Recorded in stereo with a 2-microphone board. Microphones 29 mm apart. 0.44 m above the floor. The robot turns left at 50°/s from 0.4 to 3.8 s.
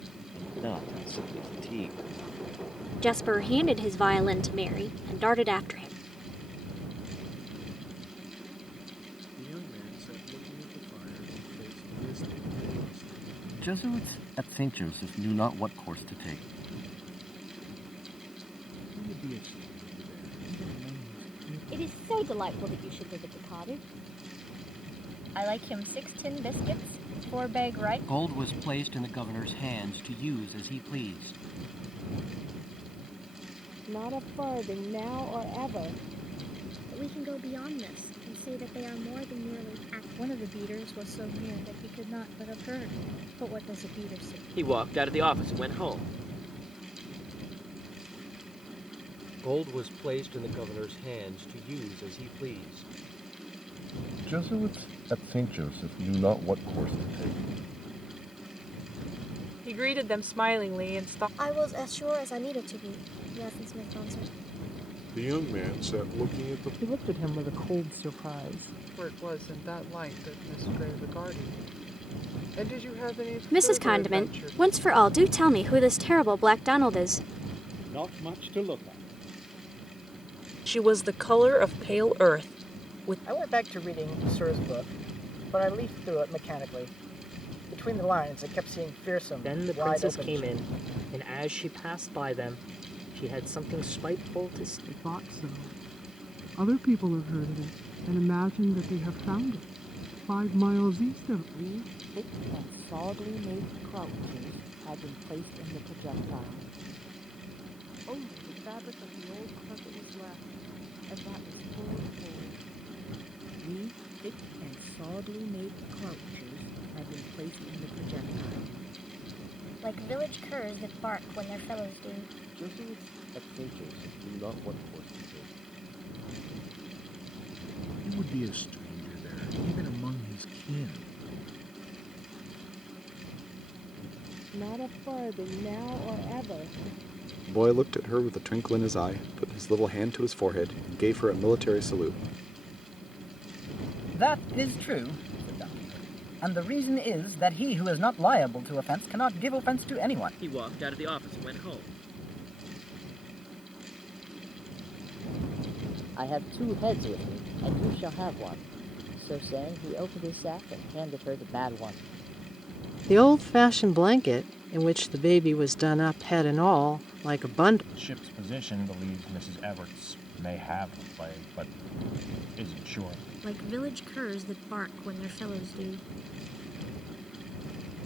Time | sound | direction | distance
0.3 | a man speaking | 75° left (ahead or behind) | ?
3.0 | a woman speaking | 25° left (ahead or behind) | ?
9.4 | a man speaking | 15° right (ahead or behind) | ?
13.5 | a man speaking | 75° left (ahead or behind) | ?
19.0 | a man speaking | 80° right | ?
21.7 | a woman speaking | 30° right (ahead or behind) | ?
25.4 | a woman speaking | 65° right (ahead or behind) | ?
28.1 | a man speaking | 65° left (ahead or behind) | ?
33.9 | a woman speaking | 85° right | ?
36.9 | a woman speaking | 40° right (ahead or behind) | ?
40.2 | a woman speaking | 5° right (ahead or behind) | ?
44.6 | a man speaking | 30° right (ahead or behind) | ?
49.4 | a man speaking | 35° right (ahead or behind) | ?
54.2 | a man speaking | 65° right (ahead or behind) | ?
59.6 | a woman speaking | 50° right (ahead or behind) | ?
61.4 | a woman speaking | 15° left (ahead or behind) | ?
65.1 | a man speaking | 15° right (ahead or behind) | ?
66.8 | a woman speaking | 85° right | ?
69.0 | a woman speaking | 40° left (ahead or behind) | ?
73.5 | a woman speaking | 20° right (ahead or behind) | ?
77.9 | a man speaking | 50° right (ahead or behind) | ?
80.7 | a woman speaking | 10° right (ahead or behind) | ?
83.3 | a man speaking | 35° left (ahead or behind) | ?
89.4 | a man speaking | 35° right (ahead or behind) | ?
94.9 | a woman speaking | 40° right (ahead or behind) | ?
101.5 | a woman speaking | 70° right (ahead or behind) | ?
108.1 | a woman speaking | 85° right | ?
113.6 | a woman speaking | 80° right | ?
119.8 | a woman speaking | 65° left (ahead or behind) | ?
122.5 | a man speaking | 35° right (ahead or behind) | ?
128.1 | a man speaking | 50° left (ahead or behind) | ?
134.5 | a woman speaking | 30° right (ahead or behind) | ?
137.5 | a man speaking | 20° left (ahead or behind) | ?
144.1 | a man speaking | 65° left (ahead or behind) | ?
150.4 | a man speaking | 20° right (ahead or behind) | ?
156.2 | a man speaking | 60° right (ahead or behind) | ?
163.1 | a woman speaking | 20° left (ahead or behind) | ?
167.9 | a man speaking | 25° right (ahead or behind) | ?
173.4 | a woman speaking | 5° right (ahead or behind) | ?